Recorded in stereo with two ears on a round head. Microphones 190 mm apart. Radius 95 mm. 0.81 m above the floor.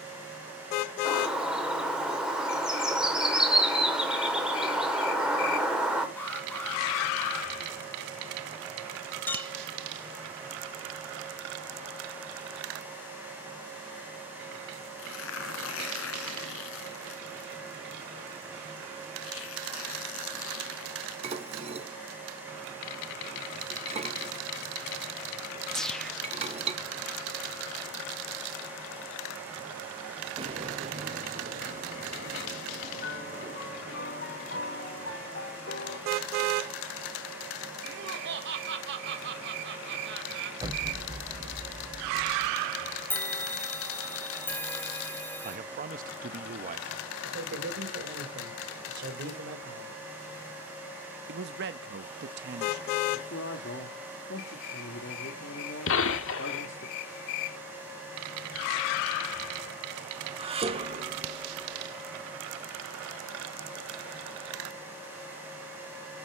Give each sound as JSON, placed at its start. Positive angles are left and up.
{"t": 1.1, "sound": "a bird", "side_deg": -5, "distance_m": 2.5}
{"t": 6.2, "sound": "an alarm", "side_deg": 10, "distance_m": 7.5}
{"t": 9.3, "sound": "a clink", "side_deg": 10, "distance_m": 0.9}
{"t": 15.0, "sound": "tearing paper", "side_deg": 70, "distance_m": 2.0}
{"t": 21.2, "sound": "dishes clattering", "side_deg": -30, "distance_m": 0.8}
{"t": 25.8, "sound": "a whoosh", "side_deg": 5, "distance_m": 0.5}
{"t": 30.4, "sound": "footsteps", "side_deg": -25, "distance_m": 1.1}
{"t": 33.0, "sound": "a piano", "side_deg": 50, "distance_m": 2.5}
{"t": 37.8, "sound": "laughter", "side_deg": -55, "distance_m": 2.5}
{"t": 40.6, "sound": "an explosion", "side_deg": -20, "distance_m": 0.7}
{"t": 43.1, "sound": "a bell", "side_deg": 10, "distance_m": 1.8}
{"t": 45.4, "sound": "a man speaking", "side_deg": -40, "distance_m": 0.5}
{"t": 47.2, "sound": "a man speaking", "side_deg": -55, "distance_m": 3.5}
{"t": 51.3, "sound": "a man speaking", "side_deg": -50, "distance_m": 0.7}
{"t": 53.1, "sound": "a man speaking", "side_deg": 60, "distance_m": 2.0}
{"t": 55.9, "sound": "a gunshot", "side_deg": 65, "distance_m": 1.4}
{"t": 60.4, "sound": "dishes clattering", "side_deg": -30, "distance_m": 1.3}